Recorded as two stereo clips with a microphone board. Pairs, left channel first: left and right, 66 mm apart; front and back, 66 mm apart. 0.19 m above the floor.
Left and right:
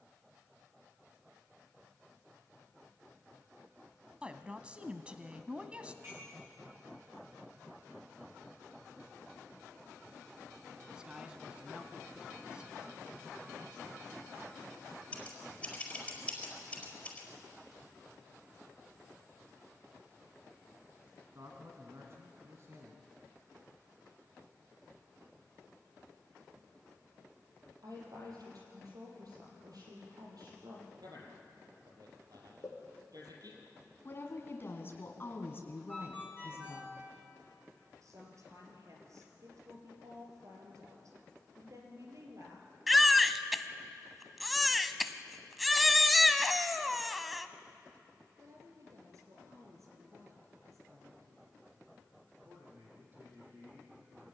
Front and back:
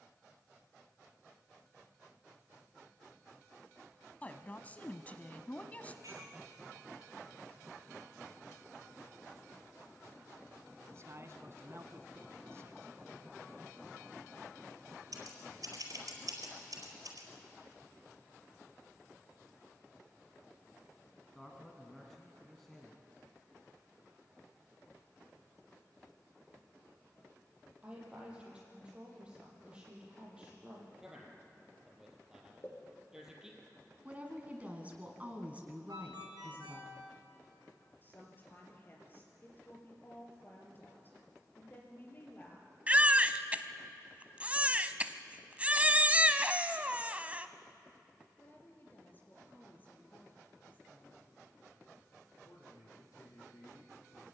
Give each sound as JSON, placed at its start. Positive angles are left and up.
{"t": 4.2, "sound": "a woman speaking", "azimuth_deg": -40, "distance_m": 1.1}
{"t": 6.0, "sound": "a clink", "azimuth_deg": -140, "distance_m": 9.0}
{"t": 10.9, "sound": "a man speaking", "azimuth_deg": -160, "distance_m": 1.5}
{"t": 15.1, "sound": "scissors", "azimuth_deg": 160, "distance_m": 4.5}
{"t": 21.4, "sound": "a man speaking", "azimuth_deg": -85, "distance_m": 2.0}
{"t": 27.8, "sound": "a woman speaking", "azimuth_deg": -105, "distance_m": 7.0}
{"t": 31.0, "sound": "a man speaking", "azimuth_deg": -100, "distance_m": 5.0}
{"t": 32.6, "sound": "a pop", "azimuth_deg": 50, "distance_m": 3.0}
{"t": 34.0, "sound": "a woman speaking", "azimuth_deg": 120, "distance_m": 2.0}
{"t": 35.9, "sound": "a ringtone", "azimuth_deg": -170, "distance_m": 6.0}
{"t": 38.0, "sound": "a woman speaking", "azimuth_deg": -60, "distance_m": 5.0}
{"t": 42.9, "sound": "a baby crying", "azimuth_deg": 180, "distance_m": 0.8}
{"t": 48.4, "sound": "a woman speaking", "azimuth_deg": -60, "distance_m": 4.0}
{"t": 52.4, "sound": "a man speaking", "azimuth_deg": -30, "distance_m": 8.0}